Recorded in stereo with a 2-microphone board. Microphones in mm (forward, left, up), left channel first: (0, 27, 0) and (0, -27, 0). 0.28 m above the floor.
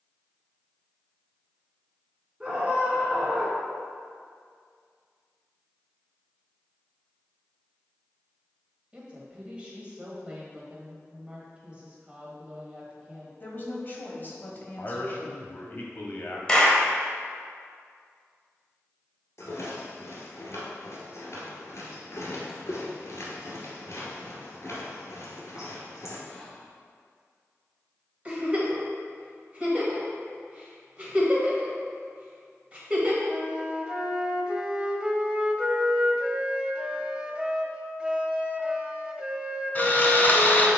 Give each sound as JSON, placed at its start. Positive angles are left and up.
{"t": 2.4, "sound": "a scream", "side_deg": -20, "distance_m": 2.5}
{"t": 8.9, "sound": "a woman speaking", "side_deg": -20, "distance_m": 1.6}
{"t": 13.4, "sound": "a woman speaking", "side_deg": 40, "distance_m": 1.4}
{"t": 14.8, "sound": "a man speaking", "side_deg": 40, "distance_m": 1.2}
{"t": 16.5, "sound": "a clap", "side_deg": 15, "distance_m": 1.0}
{"t": 19.4, "sound": "a rattle", "side_deg": 60, "distance_m": 1.8}
{"t": 26.3, "sound": "whispering", "side_deg": 10, "distance_m": 1.0}
{"t": 28.2, "sound": "a giggle", "side_deg": -25, "distance_m": 1.7}
{"t": 33.3, "sound": "a flute", "side_deg": -20, "distance_m": 0.6}
{"t": 39.8, "sound": "sawing", "side_deg": 35, "distance_m": 1.0}